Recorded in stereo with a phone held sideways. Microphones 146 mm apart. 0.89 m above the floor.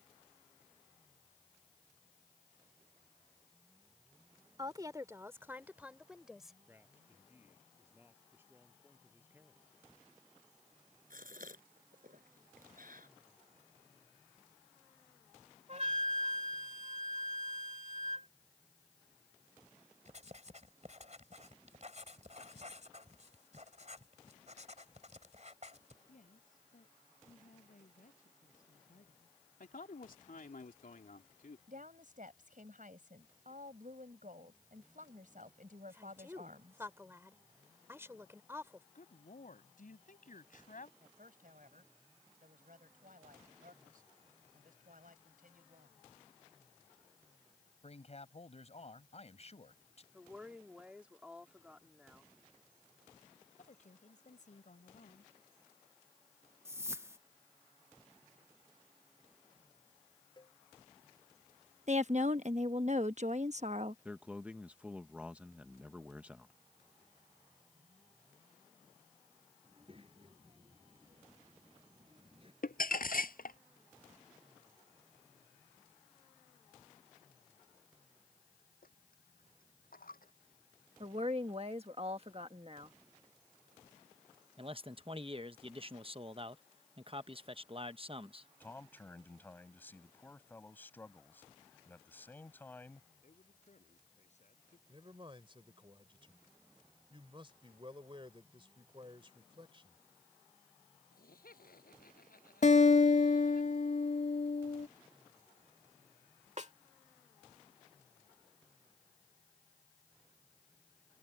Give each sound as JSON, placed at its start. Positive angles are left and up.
{"t": 4.6, "sound": "a woman speaking", "side_deg": -30}
{"t": 6.6, "sound": "a man speaking", "side_deg": -15}
{"t": 11.1, "sound": "a gasp", "side_deg": -70}
{"t": 15.7, "sound": "a flute", "side_deg": -50}
{"t": 20.1, "sound": "writing", "side_deg": -55}
{"t": 26.1, "sound": "a woman speaking", "side_deg": 60}
{"t": 29.6, "sound": "a man speaking", "side_deg": 70}
{"t": 31.7, "sound": "a woman speaking", "side_deg": -65}
{"t": 35.9, "sound": "a woman speaking", "side_deg": -15}
{"t": 39.0, "sound": "a woman speaking", "side_deg": 65}
{"t": 41.0, "sound": "a man speaking", "side_deg": -70}
{"t": 47.8, "sound": "a man speaking", "side_deg": 45}
{"t": 50.1, "sound": "a woman speaking", "side_deg": -10}
{"t": 53.6, "sound": "a woman speaking", "side_deg": 60}
{"t": 56.6, "sound": "a whoosh", "side_deg": -15}
{"t": 60.4, "sound": "a cowbell", "side_deg": 30}
{"t": 61.9, "sound": "a woman speaking", "side_deg": -50}
{"t": 64.0, "sound": "a man speaking", "side_deg": -10}
{"t": 69.6, "sound": "a child speaking", "side_deg": -40}
{"t": 72.6, "sound": "crumpling", "side_deg": 75}
{"t": 78.8, "sound": "a dropped coin", "side_deg": 75}
{"t": 81.0, "sound": "a woman speaking", "side_deg": -45}
{"t": 84.6, "sound": "a man speaking", "side_deg": -40}
{"t": 88.6, "sound": "a man speaking", "side_deg": 15}
{"t": 93.2, "sound": "a man speaking", "side_deg": 55}
{"t": 94.9, "sound": "a man speaking", "side_deg": -35}
{"t": 101.1, "sound": "laughter", "side_deg": 85}
{"t": 102.6, "sound": "a guitar", "side_deg": 55}
{"t": 106.6, "sound": "a snare drum", "side_deg": -50}